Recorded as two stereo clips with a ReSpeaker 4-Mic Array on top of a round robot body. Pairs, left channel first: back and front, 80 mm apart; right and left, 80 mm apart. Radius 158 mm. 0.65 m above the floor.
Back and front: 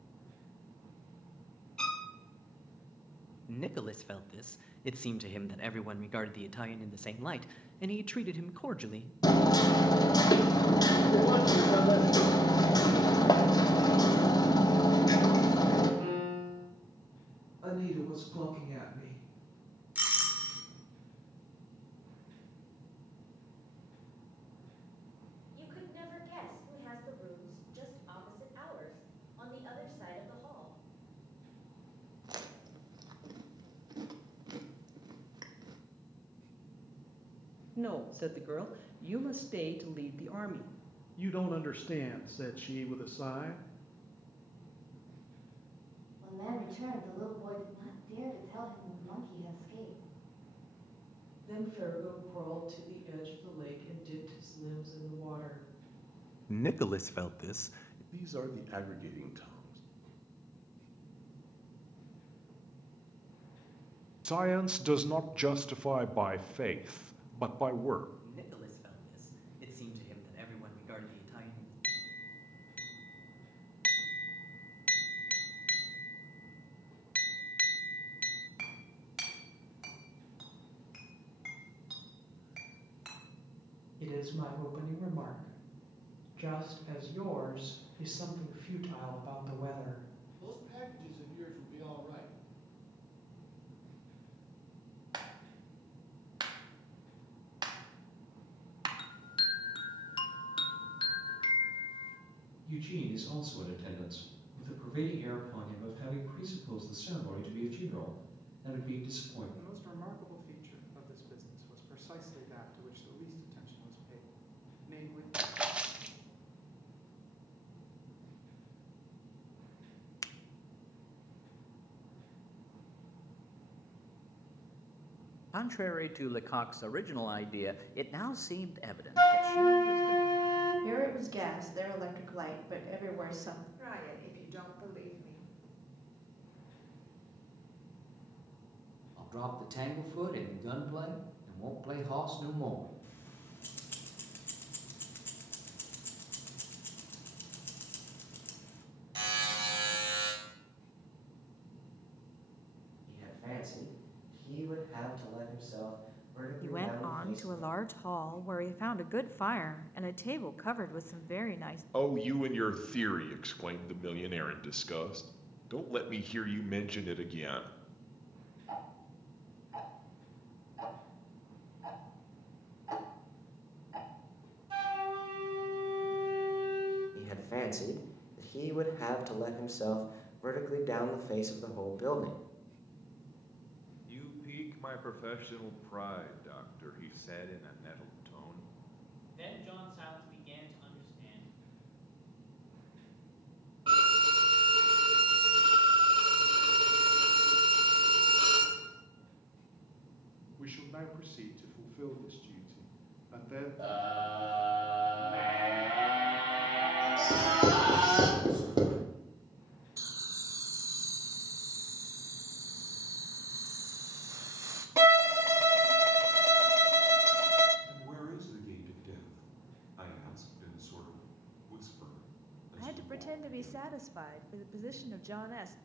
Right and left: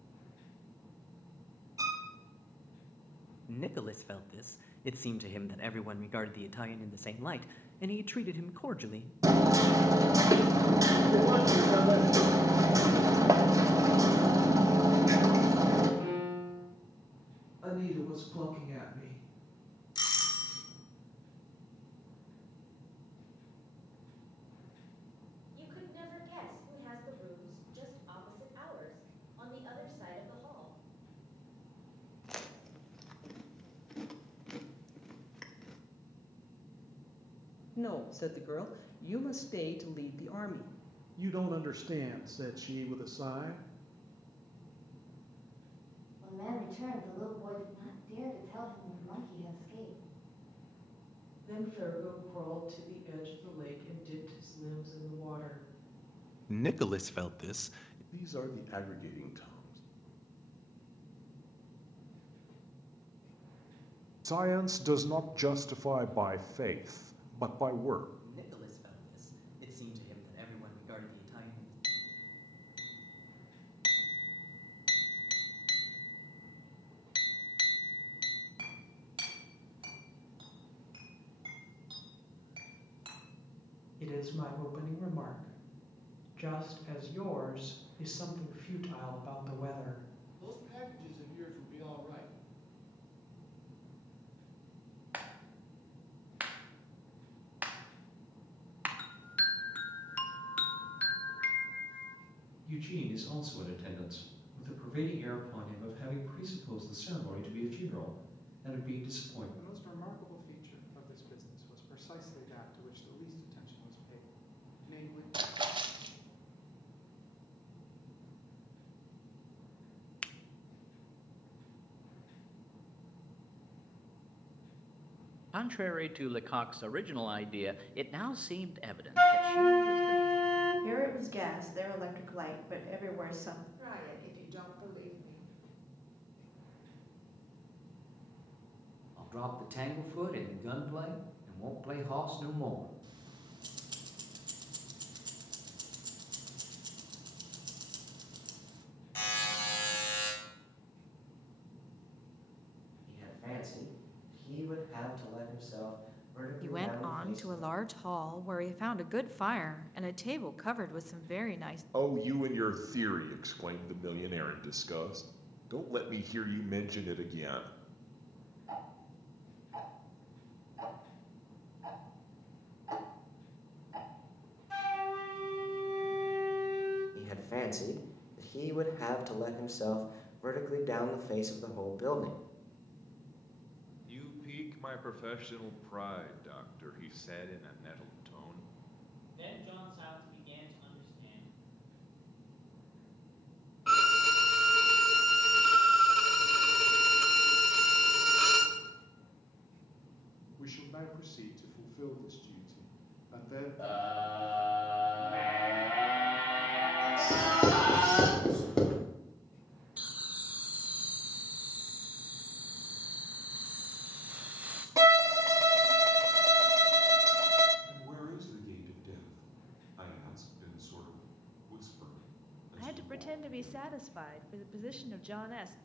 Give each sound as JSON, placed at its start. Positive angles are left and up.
{"t": 1.8, "sound": "a violin", "azimuth_deg": 100, "distance_m": 1.3}
{"t": 3.5, "sound": "a man speaking", "azimuth_deg": -120, "distance_m": 0.6}
{"t": 9.2, "sound": "hammering", "azimuth_deg": 140, "distance_m": 0.8}
{"t": 16.0, "sound": "a piano", "azimuth_deg": 30, "distance_m": 4.0}
{"t": 17.6, "sound": "a woman speaking", "azimuth_deg": 10, "distance_m": 4.0}
{"t": 19.9, "sound": "a doorbell", "azimuth_deg": -70, "distance_m": 2.0}
{"t": 25.5, "sound": "a woman speaking", "azimuth_deg": 45, "distance_m": 4.0}
{"t": 32.2, "sound": "chewing", "azimuth_deg": -5, "distance_m": 1.0}
{"t": 37.8, "sound": "a woman speaking", "azimuth_deg": -60, "distance_m": 1.1}
{"t": 41.2, "sound": "a man speaking", "azimuth_deg": 115, "distance_m": 0.8}
{"t": 46.2, "sound": "a woman speaking", "azimuth_deg": 10, "distance_m": 4.5}
{"t": 51.5, "sound": "a woman speaking", "azimuth_deg": -20, "distance_m": 6.5}
{"t": 56.5, "sound": "a man speaking", "azimuth_deg": 180, "distance_m": 0.5}
{"t": 58.1, "sound": "a man speaking", "azimuth_deg": -45, "distance_m": 1.3}
{"t": 64.2, "sound": "a man speaking", "azimuth_deg": 75, "distance_m": 0.7}
{"t": 68.2, "sound": "a man speaking", "azimuth_deg": 55, "distance_m": 1.9}
{"t": 71.8, "sound": "a clink", "azimuth_deg": -110, "distance_m": 0.8}
{"t": 78.6, "sound": "a clink", "azimuth_deg": 85, "distance_m": 2.0}
{"t": 84.0, "sound": "a woman speaking", "azimuth_deg": -10, "distance_m": 3.5}
{"t": 90.4, "sound": "a man speaking", "azimuth_deg": 5, "distance_m": 5.0}
{"t": 95.1, "sound": "a clap", "azimuth_deg": 20, "distance_m": 1.2}
{"t": 99.0, "sound": "a chime", "azimuth_deg": -165, "distance_m": 0.7}
{"t": 102.7, "sound": "a man speaking", "azimuth_deg": 10, "distance_m": 5.0}
{"t": 109.6, "sound": "a man speaking", "azimuth_deg": -55, "distance_m": 2.0}
{"t": 115.3, "sound": "a splash", "azimuth_deg": 75, "distance_m": 0.8}
{"t": 120.2, "sound": "a finger snap", "azimuth_deg": -160, "distance_m": 0.6}
{"t": 125.5, "sound": "a man speaking", "azimuth_deg": 155, "distance_m": 0.6}
{"t": 129.2, "sound": "a flute", "azimuth_deg": -160, "distance_m": 1.9}
{"t": 130.8, "sound": "a woman speaking", "azimuth_deg": 35, "distance_m": 2.0}
{"t": 133.8, "sound": "a woman speaking", "azimuth_deg": 60, "distance_m": 2.5}
{"t": 139.2, "sound": "a man speaking", "azimuth_deg": 25, "distance_m": 2.0}
{"t": 143.0, "sound": "keys jangling", "azimuth_deg": 115, "distance_m": 1.0}
{"t": 149.2, "sound": "a buzzer", "azimuth_deg": -25, "distance_m": 5.0}
{"t": 153.1, "sound": "a man speaking", "azimuth_deg": 0, "distance_m": 4.5}
{"t": 156.6, "sound": "a woman speaking", "azimuth_deg": 180, "distance_m": 0.6}
{"t": 161.9, "sound": "a man speaking", "azimuth_deg": 100, "distance_m": 1.0}
{"t": 168.7, "sound": "ticking", "azimuth_deg": 45, "distance_m": 1.5}
{"t": 174.7, "sound": "a flute", "azimuth_deg": 5, "distance_m": 2.5}
{"t": 177.2, "sound": "a man speaking", "azimuth_deg": -135, "distance_m": 1.6}
{"t": 184.1, "sound": "a man speaking", "azimuth_deg": -160, "distance_m": 1.2}
{"t": 189.3, "sound": "a man speaking", "azimuth_deg": 80, "distance_m": 3.0}
{"t": 193.9, "sound": "a violin", "azimuth_deg": 0, "distance_m": 0.9}
{"t": 200.6, "sound": "a man speaking", "azimuth_deg": -65, "distance_m": 1.9}
{"t": 203.8, "sound": "a scream", "azimuth_deg": -25, "distance_m": 4.0}
{"t": 207.3, "sound": "writing", "azimuth_deg": -10, "distance_m": 2.0}
{"t": 210.0, "sound": "laughter", "azimuth_deg": 25, "distance_m": 0.7}
{"t": 215.0, "sound": "a violin", "azimuth_deg": 50, "distance_m": 0.6}
{"t": 217.9, "sound": "a man speaking", "azimuth_deg": 45, "distance_m": 2.5}
{"t": 222.8, "sound": "a woman speaking", "azimuth_deg": 20, "distance_m": 0.9}